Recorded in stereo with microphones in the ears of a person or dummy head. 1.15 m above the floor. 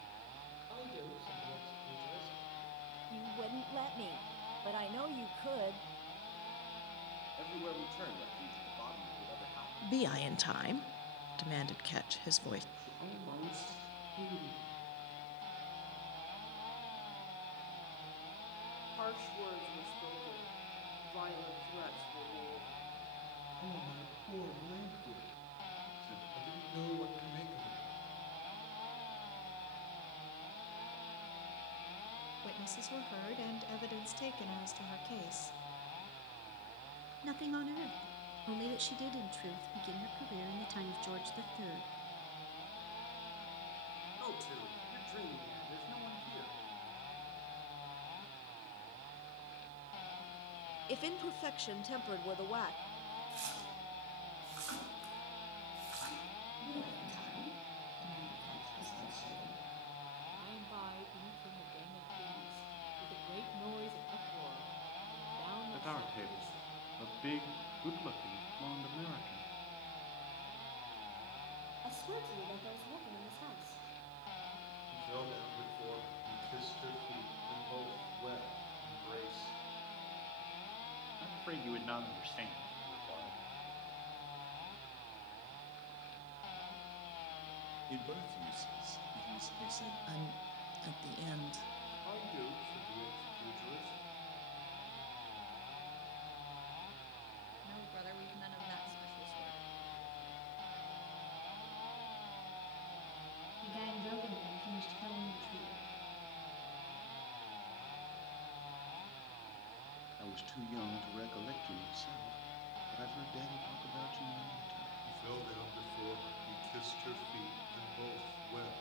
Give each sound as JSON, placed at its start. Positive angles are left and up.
{"t": 0.7, "sound": "a man speaking", "side_deg": -25, "distance_m": 4.5}
{"t": 3.1, "sound": "a woman speaking", "side_deg": -40, "distance_m": 0.5}
{"t": 7.4, "sound": "a man speaking", "side_deg": 20, "distance_m": 2.5}
{"t": 9.8, "sound": "a woman speaking", "side_deg": 50, "distance_m": 0.6}
{"t": 12.7, "sound": "a woman speaking", "side_deg": -70, "distance_m": 2.5}
{"t": 19.0, "sound": "a woman speaking", "side_deg": 40, "distance_m": 2.5}
{"t": 23.6, "sound": "a man speaking", "side_deg": 35, "distance_m": 6.0}
{"t": 26.4, "sound": "a man speaking", "side_deg": 90, "distance_m": 4.5}
{"t": 32.4, "sound": "a woman speaking", "side_deg": 70, "distance_m": 1.3}
{"t": 37.2, "sound": "a woman speaking", "side_deg": -50, "distance_m": 0.7}
{"t": 44.2, "sound": "a man speaking", "side_deg": 80, "distance_m": 2.5}
{"t": 50.9, "sound": "a woman speaking", "side_deg": 35, "distance_m": 0.8}
{"t": 53.3, "sound": "a splash", "side_deg": -85, "distance_m": 6.5}
{"t": 56.6, "sound": "a woman speaking", "side_deg": -25, "distance_m": 9.5}
{"t": 60.3, "sound": "a woman speaking", "side_deg": -35, "distance_m": 1.6}
{"t": 65.7, "sound": "a man speaking", "side_deg": 0, "distance_m": 1.6}
{"t": 71.8, "sound": "a woman speaking", "side_deg": -35, "distance_m": 3.5}
{"t": 74.9, "sound": "a man speaking", "side_deg": -35, "distance_m": 5.5}
{"t": 81.2, "sound": "a man speaking", "side_deg": -10, "distance_m": 2.0}
{"t": 87.9, "sound": "a man speaking", "side_deg": -40, "distance_m": 1.8}
{"t": 90.1, "sound": "a woman speaking", "side_deg": -55, "distance_m": 1.0}
{"t": 92.0, "sound": "a man speaking", "side_deg": 50, "distance_m": 3.0}
{"t": 97.6, "sound": "a woman speaking", "side_deg": -45, "distance_m": 1.7}
{"t": 103.6, "sound": "a woman speaking", "side_deg": 5, "distance_m": 7.0}
{"t": 110.2, "sound": "a man speaking", "side_deg": 5, "distance_m": 2.0}
{"t": 115.0, "sound": "a man speaking", "side_deg": -65, "distance_m": 3.5}